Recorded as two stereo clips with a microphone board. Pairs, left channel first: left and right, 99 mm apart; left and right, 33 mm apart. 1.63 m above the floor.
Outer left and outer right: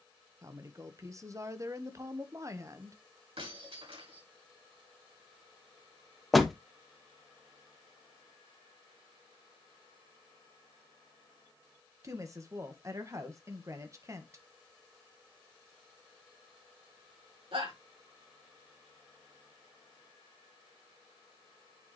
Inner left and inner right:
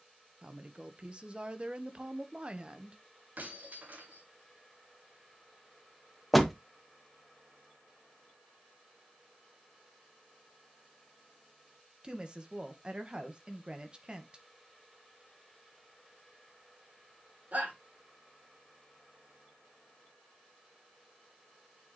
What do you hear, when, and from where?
0.4 s a woman speaking: 30° right (ahead or behind), 0.8 m
3.4 s breaking glass: 70° right (ahead or behind), 5 m
6.3 s a door slam: centre (ahead or behind), 0.9 m
12.0 s a woman speaking: 30° right (ahead or behind), 1.2 m
17.5 s a shout: 70° right (ahead or behind), 5 m